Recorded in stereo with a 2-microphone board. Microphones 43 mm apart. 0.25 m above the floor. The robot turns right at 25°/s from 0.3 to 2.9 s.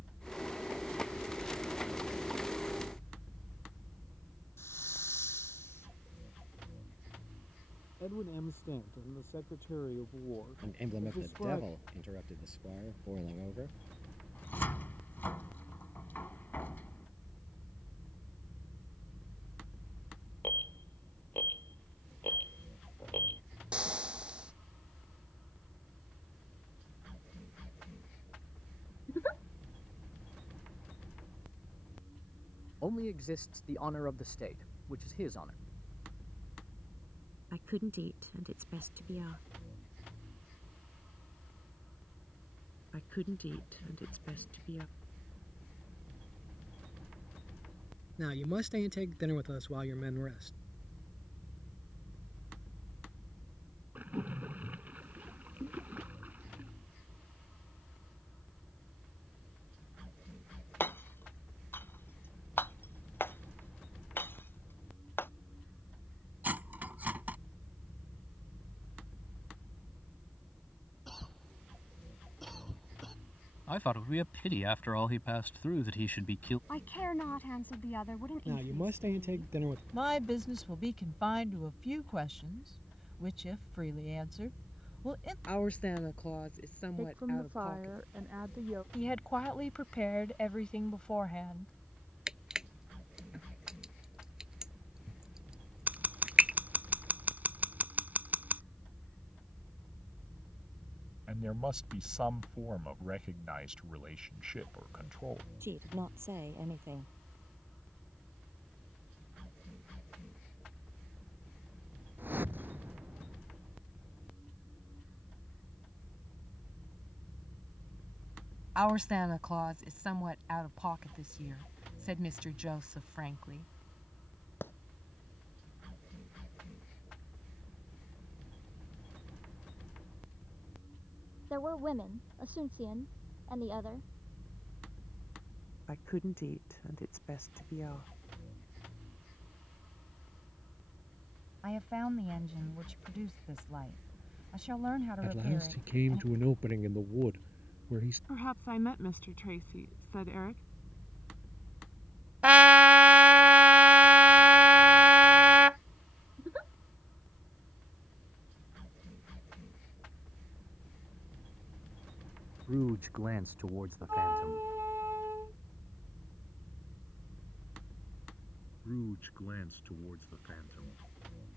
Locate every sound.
4.6 s a hiss: 75° left (ahead or behind)
8.0 s a man speaking: 70° left (ahead or behind)
10.6 s a man speaking: 20° right (ahead or behind)
14.3 s a cupboard door: 50° left (ahead or behind)
20.4 s an alarm: 50° left (ahead or behind)
23.7 s frying: 25° right (ahead or behind)
29.1 s a giggle: 55° left (ahead or behind)
32.8 s a man speaking: 30° left (ahead or behind)
37.5 s a woman speaking: 65° right (ahead or behind)
42.9 s a woman speaking: 40° left (ahead or behind)
48.2 s a man speaking: 5° right (ahead or behind)
54.0 s a splash: 40° right (ahead or behind)
60.8 s hammering: 60° left (ahead or behind)
66.4 s cutlery clinking: 45° right (ahead or behind)
71.1 s a cough: 5° left (ahead or behind)
73.7 s a man speaking: 45° left (ahead or behind)
76.7 s a woman speaking: 45° left (ahead or behind)
78.5 s a man speaking: 70° right (ahead or behind)
79.9 s a woman speaking: 10° right (ahead or behind)
85.5 s a woman speaking: 30° left (ahead or behind)
87.0 s a woman speaking: 30° right (ahead or behind)
88.9 s a woman speaking: 20° left (ahead or behind)
92.3 s crushing: 15° right (ahead or behind)
95.9 s scissors: 45° right (ahead or behind)
101.3 s a man speaking: 20° right (ahead or behind)
105.6 s a woman speaking: 80° right
112.2 s a whoosh: 50° right (ahead or behind)
118.8 s a woman speaking: 25° right (ahead or behind)
124.6 s a clap: 60° left (ahead or behind)
131.5 s a woman speaking: 35° right (ahead or behind)
135.9 s a woman speaking: 65° left (ahead or behind)
141.6 s a woman speaking: 20° right (ahead or behind)
145.2 s a man speaking: 50° right (ahead or behind)
148.3 s a woman speaking: 45° left (ahead or behind)
152.4 s a trumpet: 35° right (ahead or behind)
156.4 s a giggle: 30° right (ahead or behind)
162.7 s a man speaking: 50° right (ahead or behind)
164.1 s a flute: 90° right
168.8 s a man speaking: 55° left (ahead or behind)